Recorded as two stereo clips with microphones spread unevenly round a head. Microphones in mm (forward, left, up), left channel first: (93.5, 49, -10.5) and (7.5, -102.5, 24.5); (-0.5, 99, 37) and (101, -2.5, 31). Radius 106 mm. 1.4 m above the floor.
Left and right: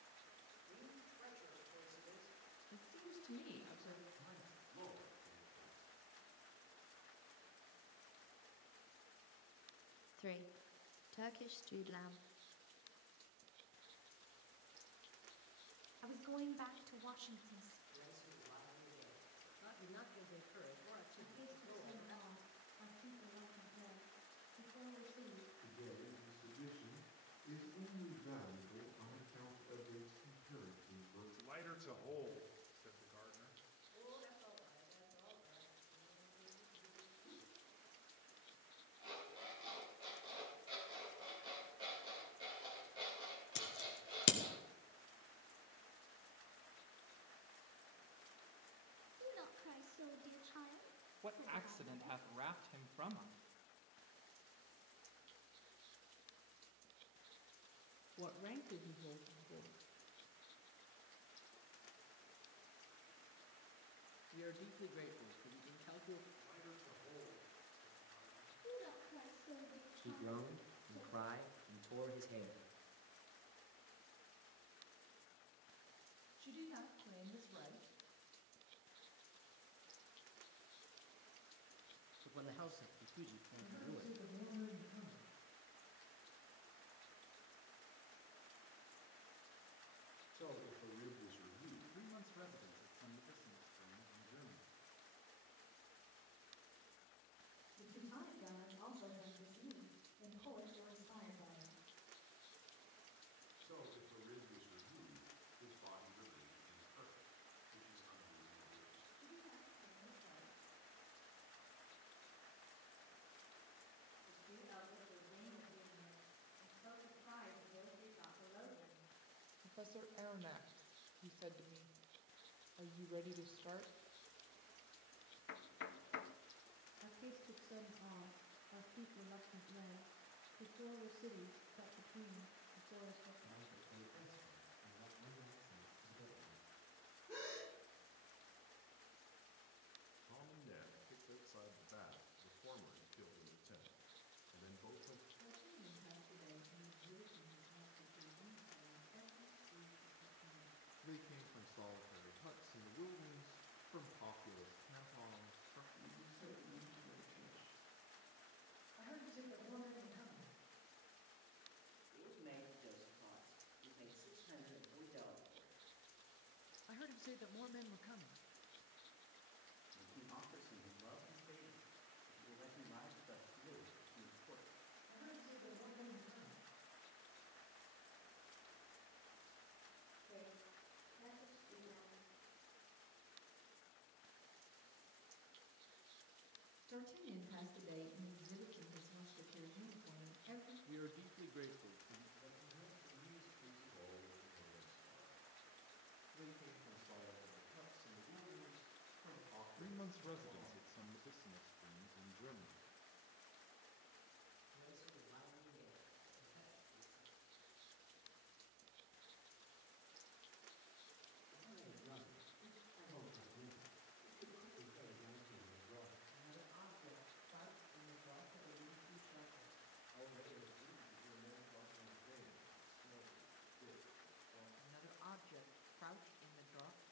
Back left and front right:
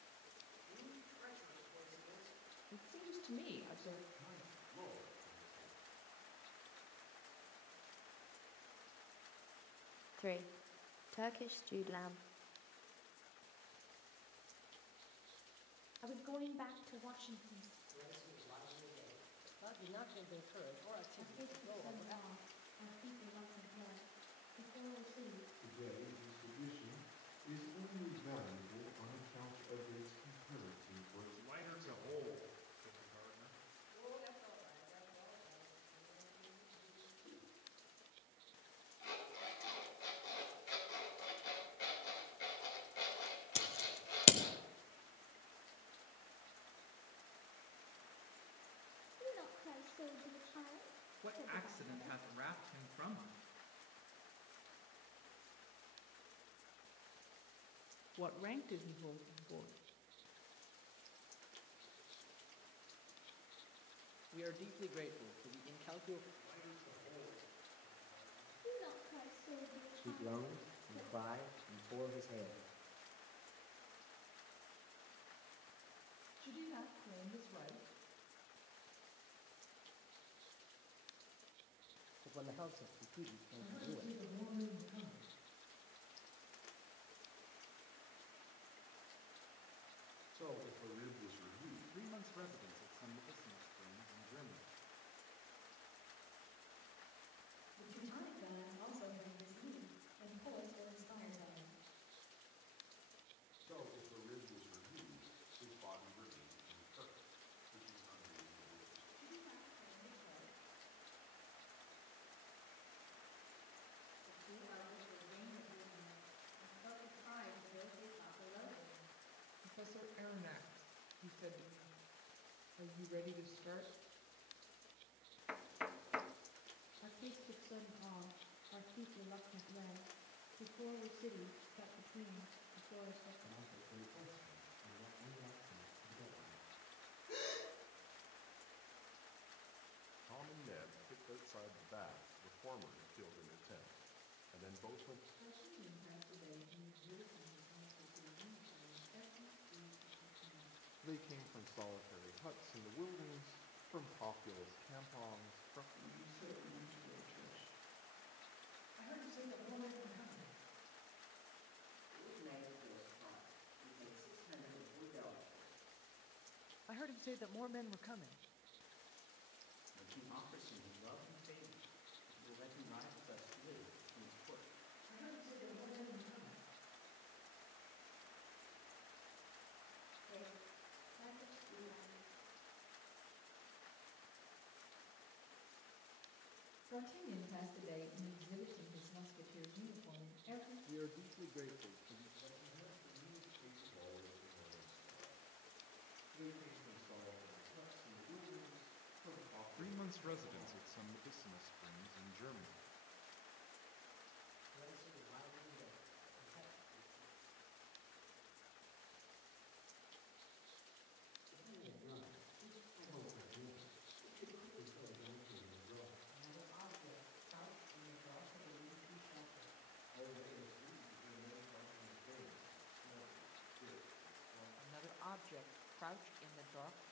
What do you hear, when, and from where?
0.7 s a woman speaking: 85° right, 4 m
2.7 s a woman speaking: 85° left, 1.3 m
4.2 s a man speaking: 125° right, 2.5 m
10.2 s a woman speaking: 60° left, 0.6 m
16.0 s a woman speaking: 135° right, 0.9 m
17.9 s a man speaking: 125° right, 5 m
19.6 s a man speaking: 90° left, 1.2 m
21.2 s a woman speaking: 165° right, 8 m
25.6 s a man speaking: 100° left, 2.5 m
31.3 s a man speaking: 30° right, 1.5 m
33.9 s a woman speaking: 140° left, 4.5 m
37.2 s a whoosh: 120° left, 4 m
39.0 s an alarm clock: 175° left, 2.5 m
43.5 s scissors: 90° left, 1.0 m
49.2 s a woman speaking: 150° right, 0.8 m
51.2 s a man speaking: 65° right, 1.1 m
58.2 s a woman speaking: 110° left, 0.8 m
64.3 s a man speaking: 40° left, 1.0 m
66.3 s a man speaking: 155° left, 3.5 m
68.6 s a woman speaking: 120° left, 2.5 m
70.0 s a man speaking: 120° right, 1.1 m
76.4 s a woman speaking: 160° right, 1.8 m
82.2 s a man speaking: 120° right, 0.8 m
83.6 s a man speaking: 120° right, 7 m
90.3 s a man speaking: 15° left, 2 m
91.9 s a man speaking: 55° left, 1.6 m
97.8 s a woman speaking: 140° left, 4.5 m
103.6 s a man speaking: 130° right, 2.5 m
109.2 s a woman speaking: 125° left, 3 m
114.3 s a woman speaking: 140° left, 5 m
119.6 s a woman speaking: 55° right, 1.2 m
125.5 s knocking: 40° left, 0.5 m
127.0 s a woman speaking: 175° right, 0.9 m
133.4 s a man speaking: 115° right, 3 m
137.3 s a gasp: 160° left, 4.5 m
140.2 s a man speaking: 60° left, 1.1 m
145.4 s a woman speaking: 95° right, 6 m
151.0 s a man speaking: 65° left, 0.9 m
155.9 s a woman speaking: 165° left, 7.5 m
159.0 s a man speaking: 145° left, 7 m
162.1 s a man speaking: 80° right, 3 m
166.9 s a man speaking: 55° left, 0.6 m
169.9 s a man speaking: 140° left, 2.5 m
175.1 s a man speaking: 155° right, 5.5 m
180.2 s a woman speaking: 135° left, 3.5 m
186.9 s a woman speaking: 165° right, 2.5 m
190.9 s a man speaking: 125° right, 0.7 m
192.4 s a man speaking: 165° left, 3.5 m
196.3 s a man speaking: 65° right, 3 m
199.8 s a man speaking: 125° left, 0.8 m
204.7 s a man speaking: 145° right, 7 m
211.5 s a man speaking: 135° left, 7 m
216.3 s a woman speaking: 175° right, 5.5 m
220.1 s a man speaking: 130° left, 3.5 m
224.8 s a woman speaking: 50° left, 0.9 m